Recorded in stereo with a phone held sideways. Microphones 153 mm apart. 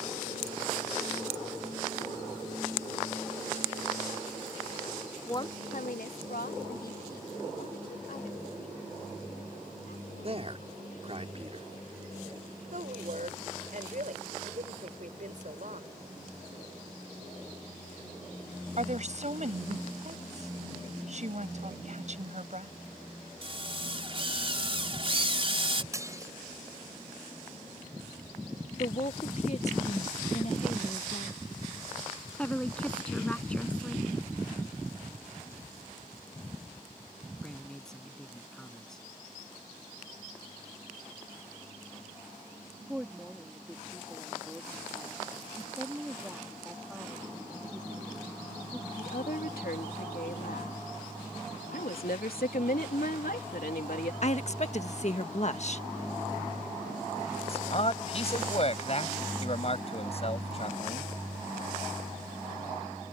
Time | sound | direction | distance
5.3 | a woman speaking | 20° left (ahead or behind) | ?
10.2 | a man speaking | 40° right (ahead or behind) | ?
12.7 | a woman speaking | 60° right (ahead or behind) | ?
18.8 | a woman speaking | 50° right (ahead or behind) | ?
23.4 | a drill | 40° right (ahead or behind) | ?
25.9 | dishes clattering | 20° right (ahead or behind) | ?
28.8 | a woman speaking | 50° left (ahead or behind) | ?
32.4 | a woman speaking | 10° left (ahead or behind) | ?
37.4 | a man speaking | 5° left (ahead or behind) | ?
42.9 | a woman speaking | 5° right (ahead or behind) | ?
49.0 | a woman speaking | 85° left | ?
54.2 | a woman speaking | 50° left (ahead or behind) | ?
57.5 | a man speaking | 45° left (ahead or behind) | ?